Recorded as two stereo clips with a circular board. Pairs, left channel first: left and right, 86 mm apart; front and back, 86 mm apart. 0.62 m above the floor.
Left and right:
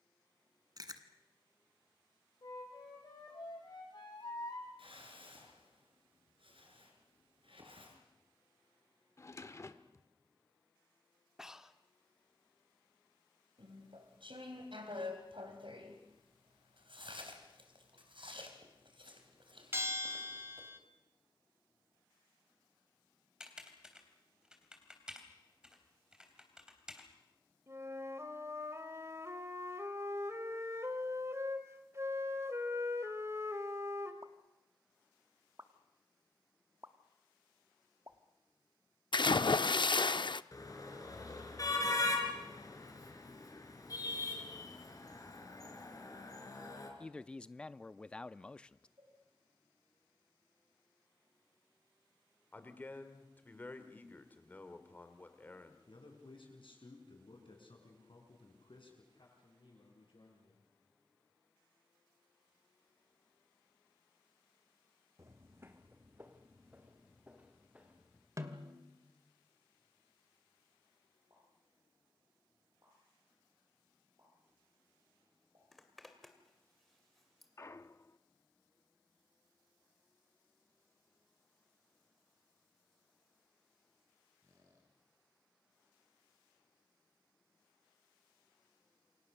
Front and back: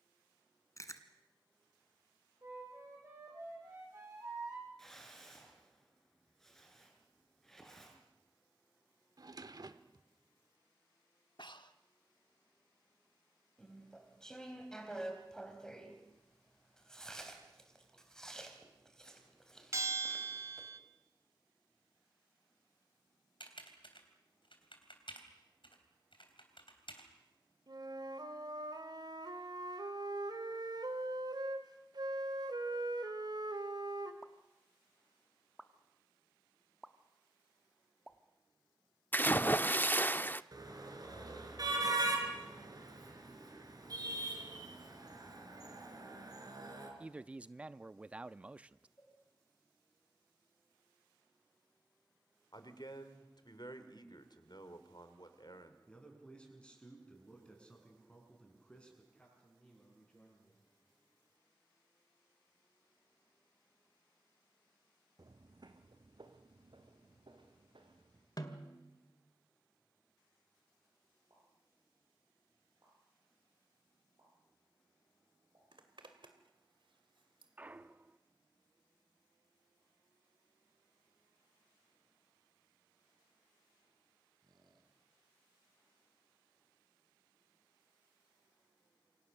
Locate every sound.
0.8 s chewing: 50° right, 1.4 m
2.4 s a flute: 125° left, 6 m
4.8 s a whoosh: 85° right, 4.5 m
9.2 s a drawer: 145° left, 1.1 m
11.4 s breathing: 5° right, 1.0 m
13.6 s chewing: 85° right, 3.5 m
19.7 s a bell: 140° right, 1.4 m
23.4 s typing on a keyboard: 10° right, 3.5 m
27.7 s a flute: 145° right, 1.7 m
34.2 s a pop: 95° right, 1.3 m
39.1 s a splash: 65° left, 0.5 m
40.5 s a car horn: 135° left, 4 m
47.0 s a man speaking: 145° left, 0.5 m
49.0 s a cowbell: 70° right, 9 m
52.5 s a man speaking: 25° left, 2.5 m
55.9 s a man speaking: 80° left, 6 m
59.1 s a man speaking: 75° left, 9 m
65.2 s footsteps: 140° right, 1.7 m; by 68.3 s 165° right, 5 m
68.4 s a snare drum: 40° right, 1.8 m
71.3 s a pop: 135° right, 8 m
75.7 s a zipper: straight behind, 2.5 m
77.6 s a clunk: 120° left, 0.8 m
84.4 s a squeak: 145° right, 4.5 m